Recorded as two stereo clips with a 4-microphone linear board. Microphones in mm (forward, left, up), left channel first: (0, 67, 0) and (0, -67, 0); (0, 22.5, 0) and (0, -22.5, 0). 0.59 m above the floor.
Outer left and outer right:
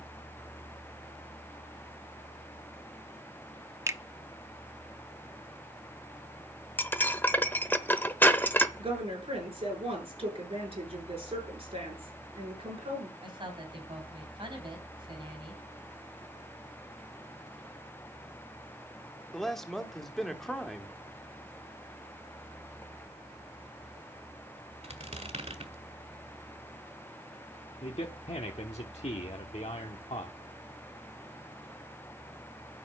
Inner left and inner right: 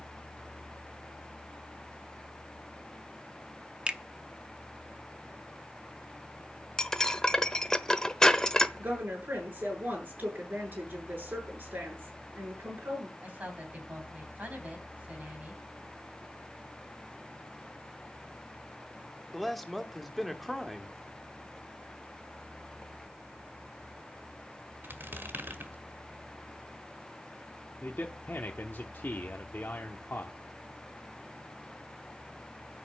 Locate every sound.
3.9 s a finger snap: 20° right (ahead or behind), 0.9 m
6.8 s cutlery clinking: 15° left (ahead or behind), 0.9 m
8.8 s a woman speaking: 45° right (ahead or behind), 9 m
13.2 s a woman speaking: 35° right (ahead or behind), 4.5 m
19.3 s a man speaking: centre (ahead or behind), 1.6 m
24.8 s a squeak: 55° right (ahead or behind), 1.6 m
27.8 s a man speaking: 50° left (ahead or behind), 1.1 m